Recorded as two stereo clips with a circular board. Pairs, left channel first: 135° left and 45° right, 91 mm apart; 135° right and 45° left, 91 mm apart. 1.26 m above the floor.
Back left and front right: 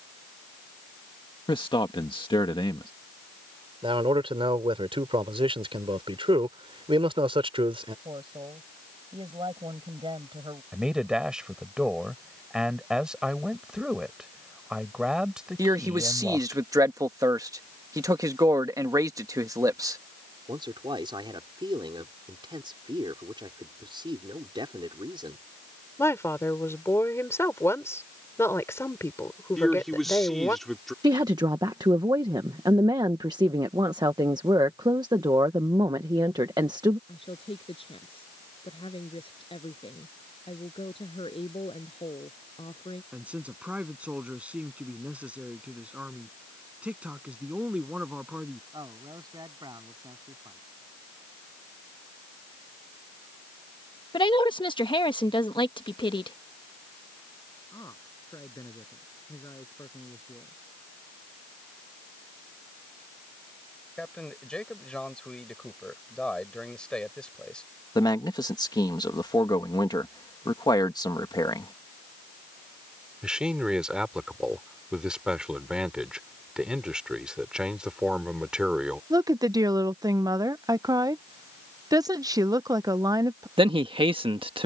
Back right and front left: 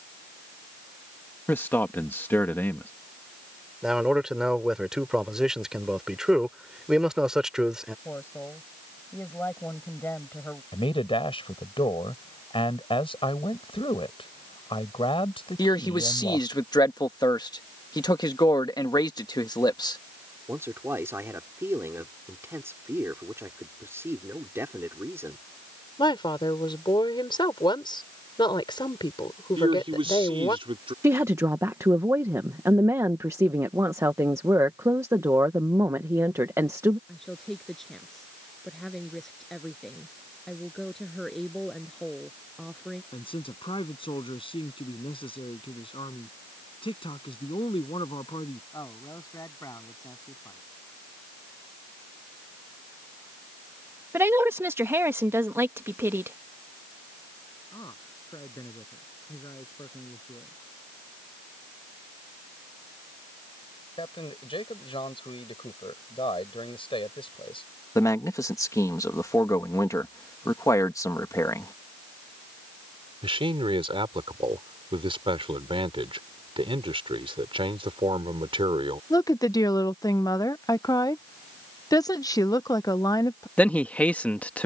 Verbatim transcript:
Chris stopped and stared at Amos. Now, in order to know whether two propositions can both be true, we must know such truths and... Poor soul. He is like one condemned to her... I made a dash for the door, and as I went through it, I grabbed the... Here he was seized with dreadful thirst. He took his gourd and raised it to his lips. Once or twice I had a feeling of intense fear for which I could perceive no definite reason. My father was a boy himself once. Not like some people who Here forget that they want... She had to draw back to avoid him, and the man, perceiving at once how things were, closed the door the moment he entered and stooped... I shall take the chance, but having risked everything, I will go to her able and whole, offering... And since a private soldier seems to be necessary to this army, TikTok is the only one of our party. Oh, Rosebud Brown would sound too funny. But I notice Mister Harrison doesn't like to be pitied. Ah, cried Benedetta, his eyes sparkling with joy. Captain Jacob Jean-Thuy de Cooper died during the stay at this place. The magnificent schemes of the foregoing winter required some repairing. Machinery is applicable, with this special advantage, to industries that change the form of material. Look at the dear little thing, Mother, I cried. Doesn't she look like a line of... Then he hastened to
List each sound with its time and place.
1.5 s a man speaking: 160° left
3.8 s a man speaking: 40° right
8.1 s a woman speaking: 70° right
10.7 s a man speaking: 130° right
15.6 s a man speaking: 95° right
20.5 s a man speaking: 15° right
26.0 s a woman speaking: 165° right
29.6 s a man speaking: 45° left
31.0 s a woman speaking: 10° right
37.1 s a woman speaking: 140° left
43.1 s a man speaking: 120° right
48.7 s a man speaking: 85° right
54.1 s a woman speaking: 110° left
57.7 s a man speaking: 175° right
64.0 s a man speaking: 145° right
68.0 s a man speaking: 175° left
73.2 s a man speaking: 35° left
79.1 s a woman speaking: 90° right
83.6 s a man speaking: 60° right